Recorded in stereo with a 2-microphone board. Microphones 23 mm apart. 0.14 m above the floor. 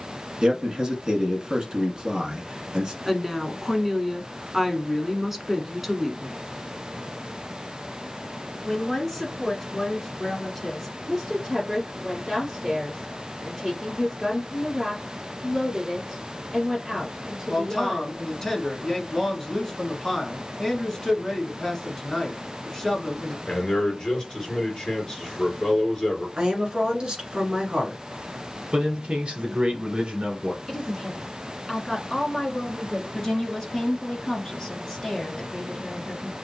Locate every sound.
0.4 s a man speaking: 30° right (ahead or behind), 1.3 m
3.0 s a woman speaking: 5° right (ahead or behind), 1.1 m
8.6 s a woman speaking: 20° left (ahead or behind), 1.7 m
11.1 s a woman speaking: 5° left (ahead or behind), 2 m
17.5 s a man speaking: 20° left (ahead or behind), 1.5 m
23.5 s a man speaking: 30° left (ahead or behind), 2.5 m
26.4 s a woman speaking: 35° right (ahead or behind), 1.8 m
28.7 s a man speaking: 45° right (ahead or behind), 1.9 m
30.7 s a woman speaking: 15° left (ahead or behind), 1.8 m
33.1 s a woman speaking: 20° left (ahead or behind), 2 m